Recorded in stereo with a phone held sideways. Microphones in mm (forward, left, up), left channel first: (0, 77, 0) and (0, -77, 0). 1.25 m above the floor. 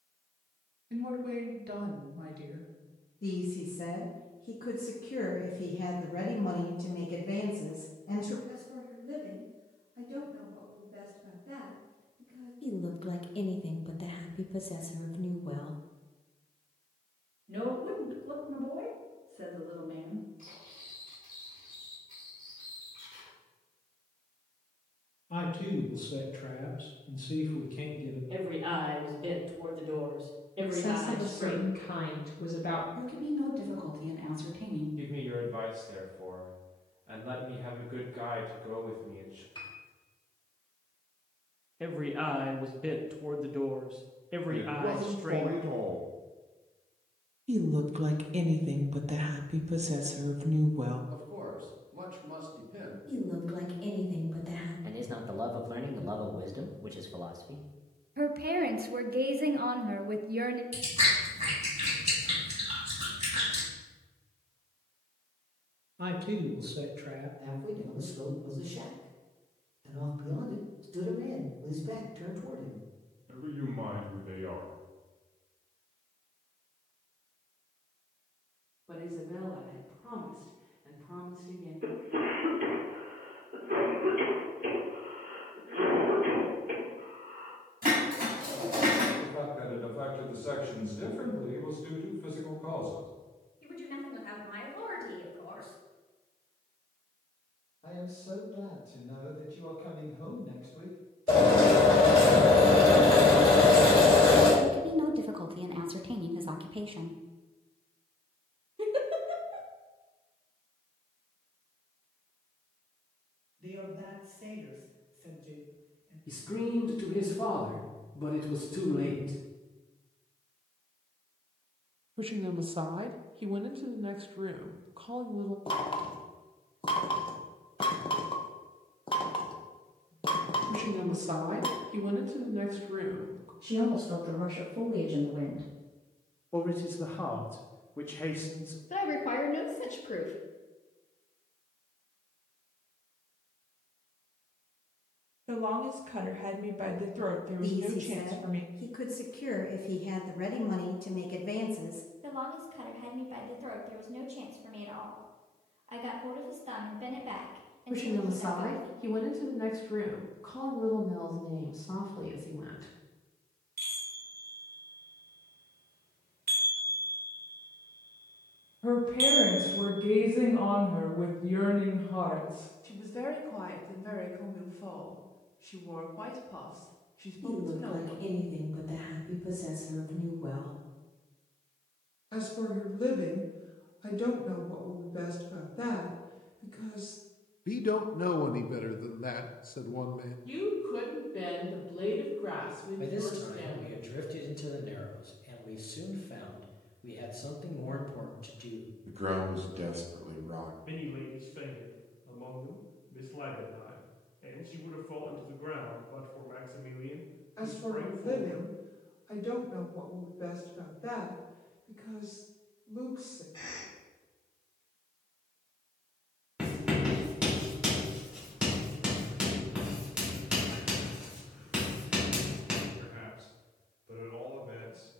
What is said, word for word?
In what way done, my dear? These, he said, he could secure if he had the ready money to make advances and to... As for her living, I don't know what would be best about that, because... He looked like anything but the happy possessor of Newwell. No, it wouldn't, look, my boy, said the little man. I, too, will set traps and see if we can't get them. Every eye was bent toward the doors. Every Sense eye of a certain kind was about. There could be no difficulty in ascertaining. Give me your advice, therefore, and let me have a good guide to go with me. Every eye was bent toward the doors. Every it eye straight. He looked like anything but the happy possessor of Newwell. Of course, much must depend. He looked like anything but the happy. And is not the love of learning the love of wisdom, which is philosophy? Her parents were gazing on her with yearning. I too will set trap. Halfway down the slope was a shack, and off beyond it stood a man with his back turned toward him. Never you mind who they are. But Isabella had promised and promised again. The fact that it affected the sections differently was due to physical causes. You would do nothing without my authority, of course. I am so glad to know that you are coming home next week. There could be no difficulty in ascertaining his occupation. They are bad sailors, said Jake. He screamed to his father, but it was too late. Pushing them aside, he went into the next room, calling little... Pushing them aside, he went into the next room. She almost felt the rush of foliage in the wind. Or it is the heart, which hastens... I require no such proof. The longest cutter had me by the throat. There was These, no chance said, for me. He could secure if he had the ready money to make advances. The longest cutter had me by the throat. There was no chance for me at all. I got hold of his thumb and bent it back. Pushing them aside, he went into the next room, calling little Nell's name softly as he went. Her parents were gazing on her with yearning hearts. She was very quiet and very comme il faut. She wore a white puss. She spoke to no one. Like anything but the happy possessor of Newwell. As for her living, I don't know what will be best about that, because... We don't know any better than that, said one man. You couldn't bend a blade of grass with your stem. By this time, we had drifted into the Narrows, and we soon found we had something more important to do. The ground was desperately rocky. Many ladies fainted, among them Miss Lagenheim, and she would have fallen to the ground but for Maximilian. As for her living, I don't know what will be best about that, because Luke's sick.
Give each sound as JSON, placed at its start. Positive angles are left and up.
{"t": 0.9, "sound": "a woman speaking", "side_deg": -75, "distance_m": 1.6}
{"t": 3.2, "sound": "a woman speaking", "side_deg": 65, "distance_m": 1.0}
{"t": 8.5, "sound": "a woman speaking", "side_deg": -75, "distance_m": 1.9}
{"t": 12.6, "sound": "a woman speaking", "side_deg": 35, "distance_m": 0.8}
{"t": 17.5, "sound": "a woman speaking", "side_deg": -80, "distance_m": 2.5}
{"t": 20.4, "sound": "cutlery clinking", "side_deg": -55, "distance_m": 2.5}
{"t": 25.3, "sound": "a man speaking", "side_deg": 55, "distance_m": 1.5}
{"t": 28.3, "sound": "a man speaking", "side_deg": -35, "distance_m": 1.8}
{"t": 30.6, "sound": "a woman speaking", "side_deg": 70, "distance_m": 0.9}
{"t": 33.0, "sound": "a woman speaking", "side_deg": -70, "distance_m": 2.5}
{"t": 35.0, "sound": "a man speaking", "side_deg": -50, "distance_m": 1.2}
{"t": 39.5, "sound": "a piano", "side_deg": 30, "distance_m": 1.1}
{"t": 41.8, "sound": "a man speaking", "side_deg": -5, "distance_m": 0.5}
{"t": 44.5, "sound": "a man speaking", "side_deg": -60, "distance_m": 0.6}
{"t": 47.5, "sound": "a woman speaking", "side_deg": -45, "distance_m": 0.7}
{"t": 51.1, "sound": "a man speaking", "side_deg": -55, "distance_m": 1.6}
{"t": 53.1, "sound": "a woman speaking", "side_deg": 0, "distance_m": 3.0}
{"t": 54.8, "sound": "a man speaking", "side_deg": -20, "distance_m": 0.9}
{"t": 58.2, "sound": "a woman speaking", "side_deg": -70, "distance_m": 0.6}
{"t": 60.7, "sound": "chewing", "side_deg": -45, "distance_m": 2.5}
{"t": 66.0, "sound": "a man speaking", "side_deg": -80, "distance_m": 1.0}
{"t": 67.4, "sound": "a man speaking", "side_deg": -40, "distance_m": 1.9}
{"t": 73.3, "sound": "a man speaking", "side_deg": -50, "distance_m": 1.6}
{"t": 78.9, "sound": "a woman speaking", "side_deg": -5, "distance_m": 1.8}
{"t": 81.8, "sound": "a cough", "side_deg": -70, "distance_m": 1.9}
{"t": 87.8, "sound": "dishes clattering", "side_deg": -60, "distance_m": 1.9}
{"t": 89.2, "sound": "a man speaking", "side_deg": 10, "distance_m": 3.0}
{"t": 93.6, "sound": "a woman speaking", "side_deg": 65, "distance_m": 2.0}
{"t": 97.8, "sound": "a man speaking", "side_deg": 45, "distance_m": 2.0}
{"t": 101.3, "sound": "a drill", "side_deg": 35, "distance_m": 2.5}
{"t": 104.6, "sound": "a woman speaking", "side_deg": -35, "distance_m": 0.7}
{"t": 108.8, "sound": "a giggle", "side_deg": -35, "distance_m": 0.8}
{"t": 113.6, "sound": "a man speaking", "side_deg": -65, "distance_m": 2.5}
{"t": 116.3, "sound": "a man speaking", "side_deg": 30, "distance_m": 1.2}
{"t": 122.2, "sound": "a woman speaking", "side_deg": -35, "distance_m": 0.6}
{"t": 125.7, "sound": "knocking", "side_deg": 30, "distance_m": 0.7}
{"t": 130.7, "sound": "a woman speaking", "side_deg": -45, "distance_m": 1.2}
{"t": 133.6, "sound": "a woman speaking", "side_deg": -90, "distance_m": 1.6}
{"t": 136.5, "sound": "a man speaking", "side_deg": 15, "distance_m": 0.9}
{"t": 138.9, "sound": "a woman speaking", "side_deg": 50, "distance_m": 1.0}
{"t": 145.5, "sound": "a woman speaking", "side_deg": -50, "distance_m": 1.0}
{"t": 147.6, "sound": "a woman speaking", "side_deg": 65, "distance_m": 0.7}
{"t": 152.2, "sound": "a woman speaking", "side_deg": -40, "distance_m": 1.4}
{"t": 157.9, "sound": "a woman speaking", "side_deg": 20, "distance_m": 1.3}
{"t": 163.8, "sound": "a chime", "side_deg": -70, "distance_m": 1.8}
{"t": 168.8, "sound": "a woman speaking", "side_deg": 30, "distance_m": 0.9}
{"t": 172.8, "sound": "a woman speaking", "side_deg": 20, "distance_m": 1.2}
{"t": 177.4, "sound": "a woman speaking", "side_deg": 20, "distance_m": 2.5}
{"t": 182.3, "sound": "a woman speaking", "side_deg": 30, "distance_m": 1.8}
{"t": 187.7, "sound": "a man speaking", "side_deg": 60, "distance_m": 0.5}
{"t": 190.4, "sound": "a woman speaking", "side_deg": 30, "distance_m": 1.6}
{"t": 193.0, "sound": "a man speaking", "side_deg": 70, "distance_m": 1.2}
{"t": 199.1, "sound": "a man speaking", "side_deg": -40, "distance_m": 1.1}
{"t": 200.8, "sound": "a man speaking", "side_deg": 60, "distance_m": 1.9}
{"t": 207.6, "sound": "a woman speaking", "side_deg": 20, "distance_m": 3.0}
{"t": 213.5, "sound": "a cough", "side_deg": 30, "distance_m": 1.8}
{"t": 216.6, "sound": "writing", "side_deg": -5, "distance_m": 3.0}
{"t": 223.0, "sound": "a man speaking", "side_deg": -80, "distance_m": 2.5}